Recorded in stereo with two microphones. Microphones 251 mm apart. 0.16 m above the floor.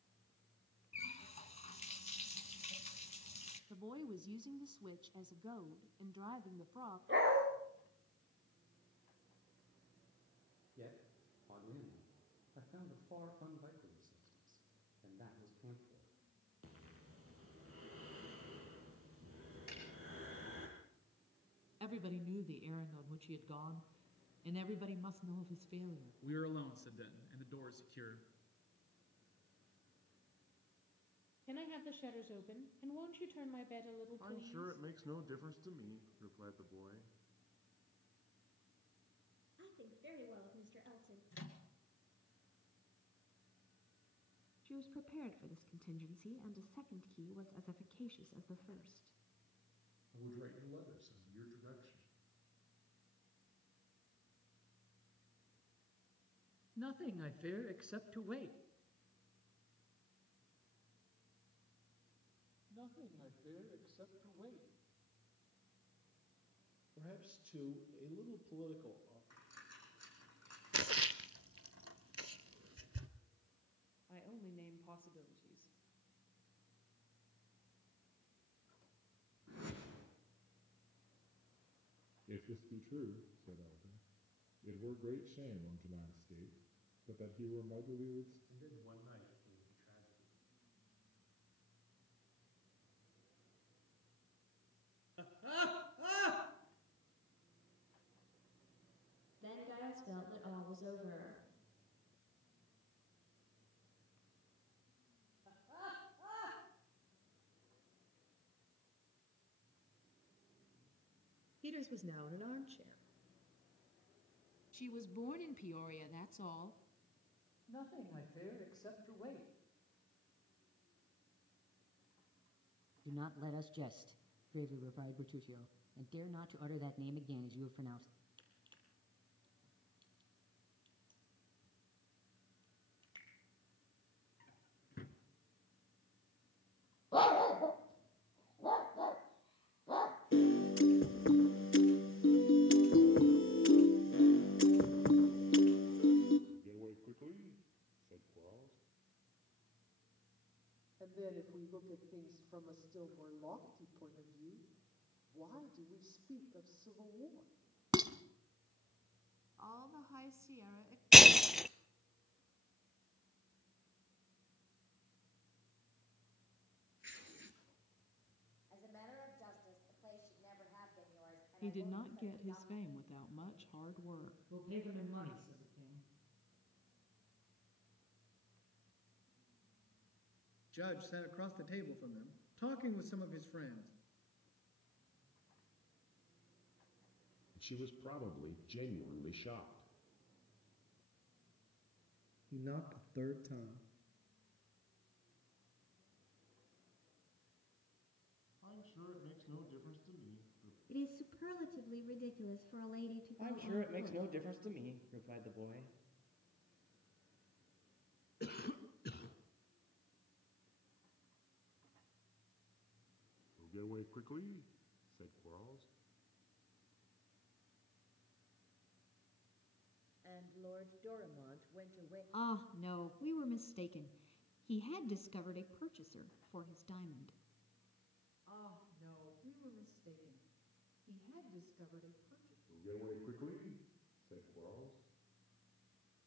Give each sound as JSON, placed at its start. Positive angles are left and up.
{"t": 0.9, "sound": "a running tap", "side_deg": 25, "distance_m": 1.2}
{"t": 3.7, "sound": "a woman speaking", "side_deg": -20, "distance_m": 1.1}
{"t": 7.1, "sound": "a dog barking", "side_deg": -45, "distance_m": 8.5}
{"t": 10.8, "sound": "a man speaking", "side_deg": -30, "distance_m": 6.5}
{"t": 16.6, "sound": "breathing", "side_deg": -65, "distance_m": 5.0}
{"t": 19.7, "sound": "a snare drum", "side_deg": 40, "distance_m": 9.5}
{"t": 21.8, "sound": "a woman speaking", "side_deg": -25, "distance_m": 1.8}
{"t": 26.2, "sound": "a man speaking", "side_deg": 45, "distance_m": 2.0}
{"t": 31.5, "sound": "a woman speaking", "side_deg": 10, "distance_m": 3.5}
{"t": 34.2, "sound": "a man speaking", "side_deg": -15, "distance_m": 2.0}
{"t": 39.6, "sound": "a woman speaking", "side_deg": -50, "distance_m": 4.5}
{"t": 41.3, "sound": "a microwave", "side_deg": 60, "distance_m": 2.5}
{"t": 44.6, "sound": "a woman speaking", "side_deg": 5, "distance_m": 1.4}
{"t": 50.1, "sound": "a man speaking", "side_deg": -50, "distance_m": 7.5}
{"t": 56.8, "sound": "a man speaking", "side_deg": -5, "distance_m": 2.0}
{"t": 62.7, "sound": "a man speaking", "side_deg": -20, "distance_m": 6.5}
{"t": 67.0, "sound": "a man speaking", "side_deg": -5, "distance_m": 4.5}
{"t": 69.3, "sound": "a dropped coin", "side_deg": -80, "distance_m": 4.0}
{"t": 70.7, "sound": "a splash", "side_deg": -70, "distance_m": 0.9}
{"t": 74.1, "sound": "a woman speaking", "side_deg": 5, "distance_m": 3.5}
{"t": 79.5, "sound": "a whoosh", "side_deg": -80, "distance_m": 6.0}
{"t": 82.3, "sound": "a man speaking", "side_deg": -30, "distance_m": 2.5}
{"t": 88.5, "sound": "a man speaking", "side_deg": -75, "distance_m": 8.0}
{"t": 95.2, "sound": "a scream", "side_deg": -60, "distance_m": 3.0}
{"t": 99.4, "sound": "a woman speaking", "side_deg": -55, "distance_m": 6.5}
{"t": 105.5, "sound": "a scream", "side_deg": -20, "distance_m": 9.0}
{"t": 111.6, "sound": "a woman speaking", "side_deg": -25, "distance_m": 1.7}
{"t": 114.7, "sound": "a woman speaking", "side_deg": 30, "distance_m": 1.2}
{"t": 117.7, "sound": "a man speaking", "side_deg": 15, "distance_m": 8.0}
{"t": 123.0, "sound": "a man speaking", "side_deg": -20, "distance_m": 1.0}
{"t": 128.4, "sound": "crushing", "side_deg": -20, "distance_m": 3.0}
{"t": 134.4, "sound": "a drawer", "side_deg": 40, "distance_m": 1.4}
{"t": 137.1, "sound": "a dog barking", "side_deg": 20, "distance_m": 1.7}
{"t": 140.3, "sound": "a piano", "side_deg": 55, "distance_m": 1.7}
{"t": 146.5, "sound": "a man speaking", "side_deg": -30, "distance_m": 3.5}
{"t": 151.0, "sound": "a woman speaking", "side_deg": -15, "distance_m": 6.0}
{"t": 157.9, "sound": "dishes clattering", "side_deg": -15, "distance_m": 0.9}
{"t": 159.6, "sound": "a woman speaking", "side_deg": -10, "distance_m": 1.7}
{"t": 161.1, "sound": "breaking glass", "side_deg": 0, "distance_m": 0.6}
{"t": 167.0, "sound": "tearing paper", "side_deg": -50, "distance_m": 2.0}
{"t": 168.7, "sound": "a woman speaking", "side_deg": 10, "distance_m": 8.5}
{"t": 171.6, "sound": "a woman speaking", "side_deg": 25, "distance_m": 1.4}
{"t": 174.5, "sound": "a man speaking", "side_deg": -70, "distance_m": 5.0}
{"t": 180.7, "sound": "a man speaking", "side_deg": 60, "distance_m": 2.5}
{"t": 187.6, "sound": "a man speaking", "side_deg": 20, "distance_m": 2.5}
{"t": 192.5, "sound": "a man speaking", "side_deg": -40, "distance_m": 2.0}
{"t": 198.6, "sound": "a man speaking", "side_deg": 55, "distance_m": 5.0}
{"t": 200.9, "sound": "a woman speaking", "side_deg": 40, "distance_m": 1.6}
{"t": 203.4, "sound": "a man speaking", "side_deg": -35, "distance_m": 4.0}
{"t": 208.4, "sound": "a cough", "side_deg": 40, "distance_m": 1.7}
{"t": 213.6, "sound": "a man speaking", "side_deg": 20, "distance_m": 1.4}
{"t": 220.2, "sound": "a woman speaking", "side_deg": -10, "distance_m": 3.0}
{"t": 222.3, "sound": "a woman speaking", "side_deg": 25, "distance_m": 1.5}
{"t": 228.5, "sound": "a woman speaking", "side_deg": -60, "distance_m": 7.5}
{"t": 232.7, "sound": "a man speaking", "side_deg": 20, "distance_m": 6.0}